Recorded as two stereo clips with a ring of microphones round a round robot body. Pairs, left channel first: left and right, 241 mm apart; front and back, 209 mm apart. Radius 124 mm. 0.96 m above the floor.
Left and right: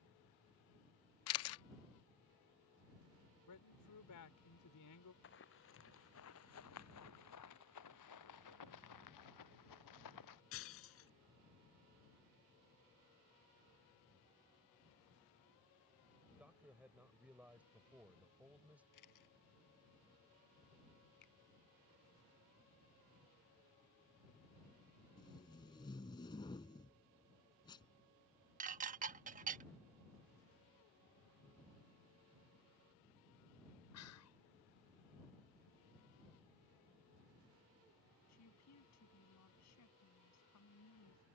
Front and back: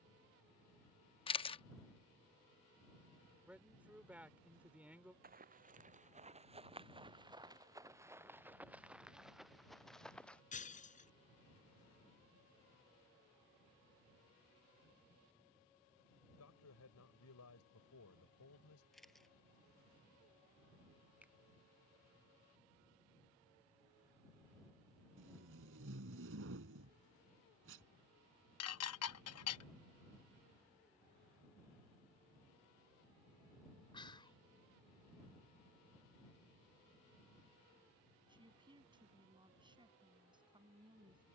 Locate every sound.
1.3 s a camera shutter: 65° left
3.5 s a man speaking: 95° left
5.2 s running footsteps: 135° left; by 10.4 s 85° left
10.5 s breaking glass: 55° left
16.3 s a man speaking: 5° right
18.9 s a camera shutter: 90° left
21.2 s a finger snap: 95° left
25.2 s tape being pulled: 160° left
28.6 s dishes clattering: 30° right
33.9 s whispering: 70° left
38.3 s a woman speaking: 110° left